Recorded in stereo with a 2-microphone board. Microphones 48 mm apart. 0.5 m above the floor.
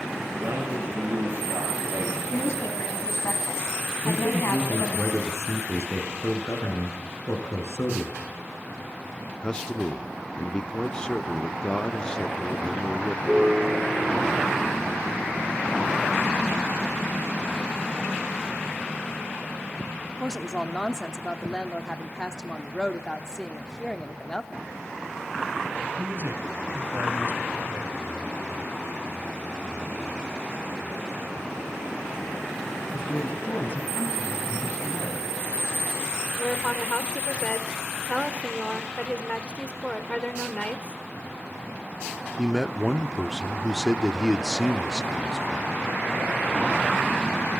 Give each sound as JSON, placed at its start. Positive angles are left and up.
{"t": 0.3, "sound": "a man speaking", "side_deg": -60, "distance_m": 8.5}
{"t": 2.3, "sound": "a woman speaking", "side_deg": 65, "distance_m": 5.0}
{"t": 4.0, "sound": "a man speaking", "side_deg": 80, "distance_m": 6.0}
{"t": 9.4, "sound": "a man speaking", "side_deg": 20, "distance_m": 0.6}
{"t": 13.2, "sound": "a piano", "side_deg": -10, "distance_m": 1.2}
{"t": 20.2, "sound": "a woman speaking", "side_deg": 15, "distance_m": 0.8}
{"t": 26.0, "sound": "a man speaking", "side_deg": -50, "distance_m": 3.5}
{"t": 32.9, "sound": "a man speaking", "side_deg": 55, "distance_m": 4.5}
{"t": 36.4, "sound": "a woman speaking", "side_deg": 25, "distance_m": 1.6}
{"t": 42.4, "sound": "a man speaking", "side_deg": -10, "distance_m": 0.9}